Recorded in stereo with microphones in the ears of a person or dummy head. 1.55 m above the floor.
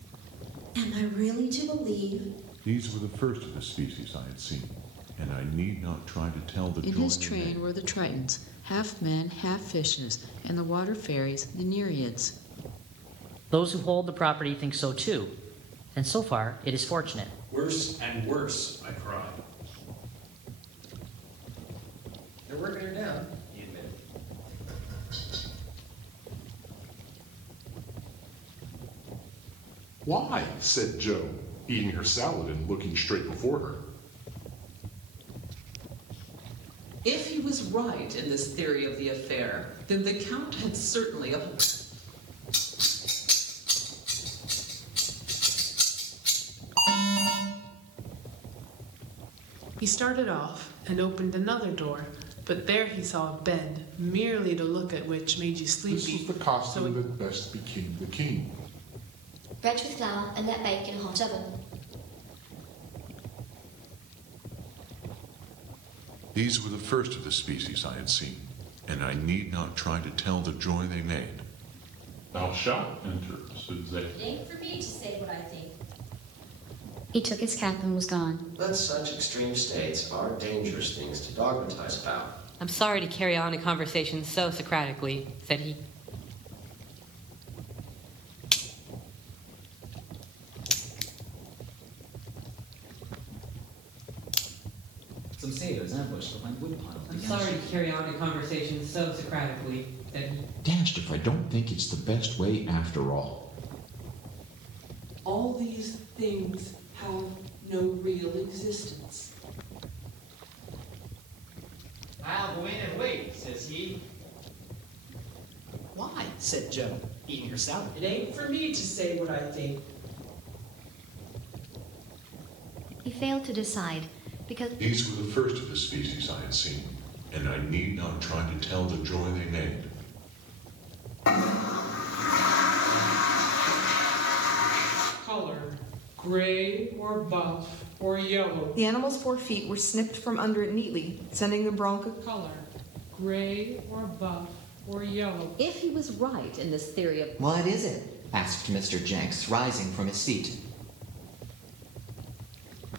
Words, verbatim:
Am I really to believe? These were the first of the species I had seen, and I need not try to tell the. In his train were the Tritons, half men, half fishes, and the water fairies, the Nereids. Those who hold the property think so too, and so far it is fortunate. Worse and worse, I cry. They're working her down, he admitted. Why? Said Jo, eating her salad and looking straight before her. If he was right in this theory of the affair, then the Count had certainly... A... He started off and opened another door, but there he saw a bed, merely to look at which made you sleepy. This was the costume so it... that best became the king. Bread with flour and let bake in a hot oven. These were the first of the species I had seen, and I need not try to tell the joy they made. Thou shalt enter, said Zay. It ain't for me to say what I think. He took his cap and was gone. But such extreme states are dangerous things to dogmatize about. I'm sorry to carry on a conversation so Socratically, said he. Some satyrs ambushed behind woodpiles. I'm sorry to carry on a conversation so Socratically, said he. Dashed if I don't think it's the best way after all. All these things have no real existence. I'll go in and wait, says he. Why? Said Jo, eating her salad. It ain't for me to say what I think. He failed to decide, because... These were the first of the species I had seen, and I need not try to tell the joy they made. Color. Gray or buff or yellow. The animal's four feet were snipped from under it neatly, sending the bronco... Color. Gray or buff or yellow. If he was right in this theory of... What is it? Asked Mister Jenks, rising from his seat.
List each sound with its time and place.
0.8 s a woman speaking: 70° right (ahead or behind), 3 m
2.6 s a man speaking: 40° right (ahead or behind), 0.5 m
6.8 s a woman speaking: 80° left, 0.6 m
13.5 s a man speaking: 5° right (ahead or behind), 0.5 m
17.5 s a man speaking: 75° right (ahead or behind), 4.5 m
22.5 s a man speaking: 55° right (ahead or behind), 3.5 m
24.4 s tapping: 80° right, 6 m
30.1 s a man speaking: 15° left (ahead or behind), 1.4 m
37.0 s a woman speaking: 85° right, 2.5 m
41.6 s scissors: 10° left (ahead or behind), 1.6 m
46.8 s an alarm: 75° right (ahead or behind), 4.5 m
49.8 s a woman speaking: 80° right, 1.3 m
55.9 s a man speaking: 25° right (ahead or behind), 1.3 m
59.6 s a woman speaking: 60° right (ahead or behind), 3 m
66.3 s a man speaking: 60° right (ahead or behind), 1.0 m
72.3 s a man speaking: 15° right (ahead or behind), 1.6 m
74.1 s a woman speaking: 65° right (ahead or behind), 5 m
77.1 s a woman speaking: centre (ahead or behind), 1.0 m
78.6 s a man speaking: 60° right (ahead or behind), 5 m
82.6 s a man speaking: centre (ahead or behind), 0.8 m
88.5 s a crack: 5° left (ahead or behind), 0.7 m
95.4 s a man speaking: 30° right (ahead or behind), 2 m
97.1 s a man speaking: 40° right (ahead or behind), 3 m
100.7 s a man speaking: 25° left (ahead or behind), 0.9 m
105.2 s a woman speaking: 40° right (ahead or behind), 6 m
112.2 s a man speaking: 85° right, 6 m
116.0 s a man speaking: 70° right (ahead or behind), 2 m
117.9 s a woman speaking: 55° right (ahead or behind), 5.5 m
123.0 s a woman speaking: 5° left (ahead or behind), 0.7 m
124.8 s a man speaking: 40° right (ahead or behind), 4 m
131.3 s a toilet flushing: 70° left (ahead or behind), 1.0 m
135.2 s a woman speaking: 50° right (ahead or behind), 3 m
138.8 s a woman speaking: 10° left (ahead or behind), 1.2 m
142.2 s a woman speaking: 60° right (ahead or behind), 1.4 m
145.6 s a woman speaking: 80° right, 0.7 m
147.4 s a man speaking: 20° right (ahead or behind), 1.1 m